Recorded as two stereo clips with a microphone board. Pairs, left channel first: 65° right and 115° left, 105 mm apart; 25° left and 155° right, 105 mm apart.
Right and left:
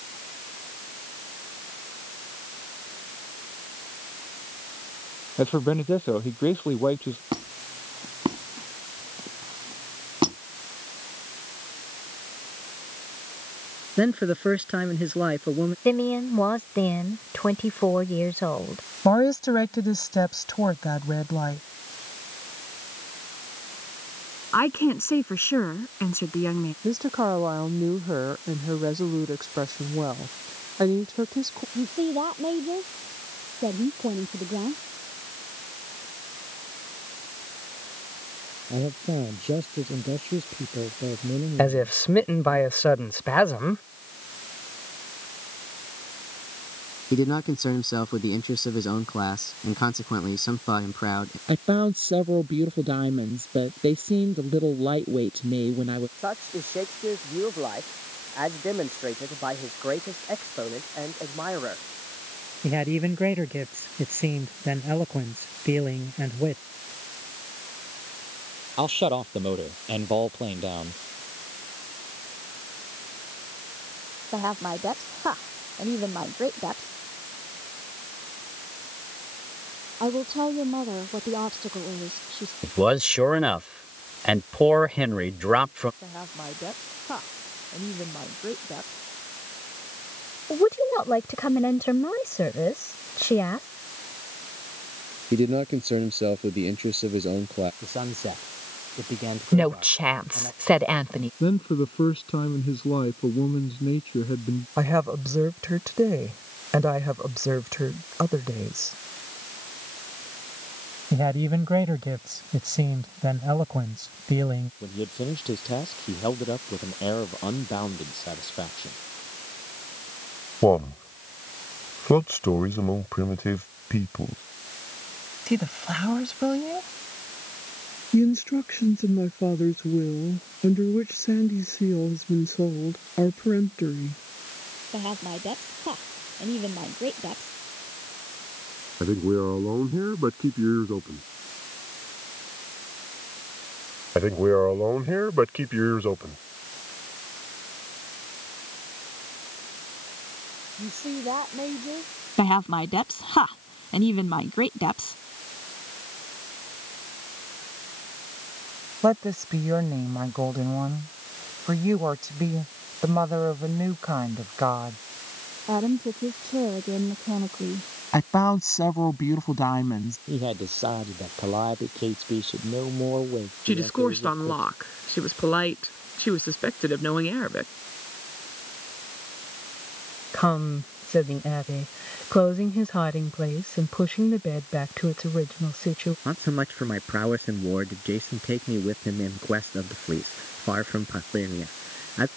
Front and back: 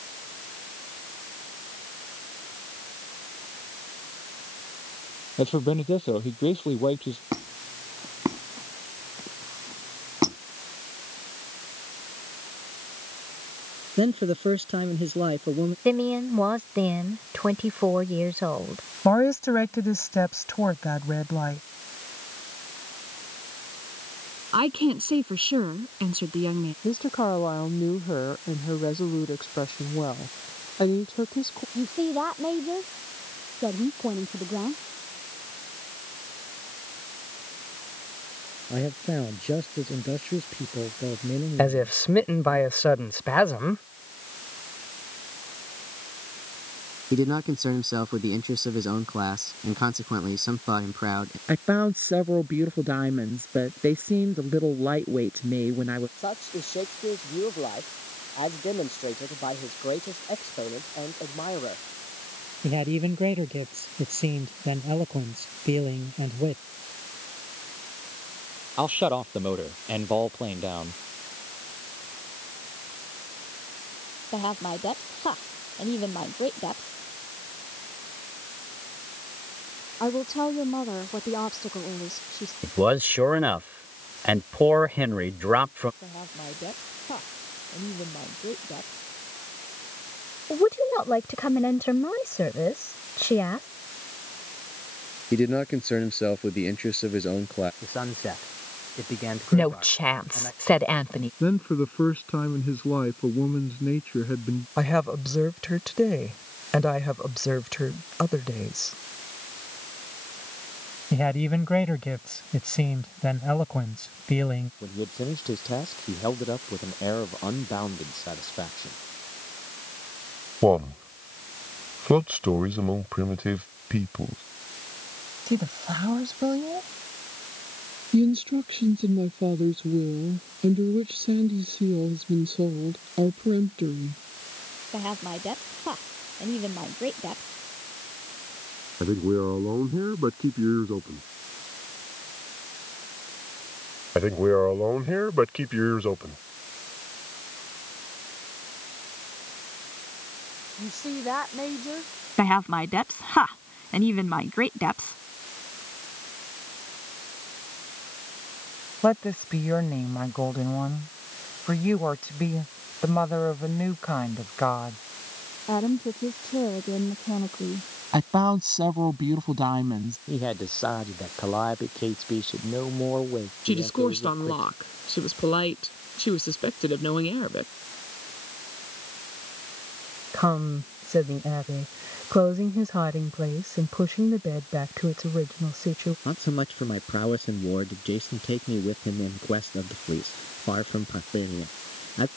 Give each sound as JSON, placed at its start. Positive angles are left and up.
{"t": 5.4, "sound": "a man speaking", "azimuth_deg": 5}
{"t": 7.3, "sound": "a squeak", "azimuth_deg": 150}
{"t": 14.0, "sound": "a man speaking", "azimuth_deg": -170}
{"t": 15.8, "sound": "a woman speaking", "azimuth_deg": -110}
{"t": 19.1, "sound": "a woman speaking", "azimuth_deg": -30}
{"t": 24.5, "sound": "a woman speaking", "azimuth_deg": -135}
{"t": 26.8, "sound": "a woman speaking", "azimuth_deg": 60}
{"t": 31.8, "sound": "a woman speaking", "azimuth_deg": 125}
{"t": 38.7, "sound": "a man speaking", "azimuth_deg": 105}
{"t": 41.6, "sound": "a man speaking", "azimuth_deg": -25}
{"t": 47.1, "sound": "a man speaking", "azimuth_deg": -110}
{"t": 51.5, "sound": "a woman speaking", "azimuth_deg": 135}
{"t": 56.2, "sound": "a man speaking", "azimuth_deg": 40}
{"t": 62.6, "sound": "a man speaking", "azimuth_deg": 180}
{"t": 68.8, "sound": "a man speaking", "azimuth_deg": 130}
{"t": 74.3, "sound": "a woman speaking", "azimuth_deg": 50}
{"t": 80.0, "sound": "a woman speaking", "azimuth_deg": 80}
{"t": 82.6, "sound": "a man speaking", "azimuth_deg": 175}
{"t": 86.0, "sound": "a woman speaking", "azimuth_deg": 20}
{"t": 90.5, "sound": "a woman speaking", "azimuth_deg": -25}
{"t": 95.3, "sound": "a man speaking", "azimuth_deg": 105}
{"t": 97.8, "sound": "a man speaking", "azimuth_deg": 100}
{"t": 99.5, "sound": "a woman speaking", "azimuth_deg": 65}
{"t": 101.4, "sound": "a man speaking", "azimuth_deg": -50}
{"t": 104.8, "sound": "a woman speaking", "azimuth_deg": 110}
{"t": 111.1, "sound": "a man speaking", "azimuth_deg": 100}
{"t": 114.8, "sound": "a man speaking", "azimuth_deg": -30}
{"t": 120.6, "sound": "a man speaking", "azimuth_deg": -95}
{"t": 125.5, "sound": "a woman speaking", "azimuth_deg": -165}
{"t": 128.1, "sound": "a woman speaking", "azimuth_deg": -130}
{"t": 134.9, "sound": "a woman speaking", "azimuth_deg": 130}
{"t": 139.0, "sound": "a man speaking", "azimuth_deg": 165}
{"t": 144.2, "sound": "a man speaking", "azimuth_deg": 140}
{"t": 150.8, "sound": "a woman speaking", "azimuth_deg": 115}
{"t": 152.4, "sound": "a woman speaking", "azimuth_deg": -50}
{"t": 159.0, "sound": "a woman speaking", "azimuth_deg": 90}
{"t": 165.7, "sound": "a woman speaking", "azimuth_deg": 70}
{"t": 168.1, "sound": "a woman speaking", "azimuth_deg": -120}
{"t": 170.3, "sound": "a man speaking", "azimuth_deg": 105}
{"t": 173.7, "sound": "a woman speaking", "azimuth_deg": 5}
{"t": 180.3, "sound": "a woman speaking", "azimuth_deg": -140}
{"t": 186.2, "sound": "a man speaking", "azimuth_deg": 45}